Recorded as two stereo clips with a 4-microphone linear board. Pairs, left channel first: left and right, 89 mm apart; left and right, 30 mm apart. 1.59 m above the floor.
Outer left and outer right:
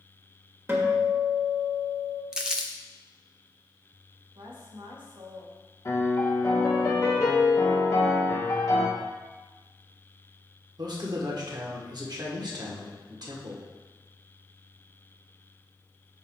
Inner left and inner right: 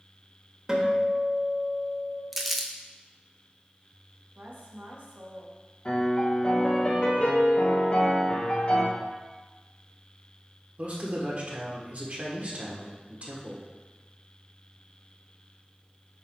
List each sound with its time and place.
0.7 s a guitar: 25° right (ahead or behind), 1.4 m
2.3 s crumpling: 5° right (ahead or behind), 0.7 m
4.3 s a woman speaking: 75° right (ahead or behind), 1.8 m
5.8 s a piano: 40° left (ahead or behind), 1.7 m
10.8 s a man speaking: 50° right (ahead or behind), 1.6 m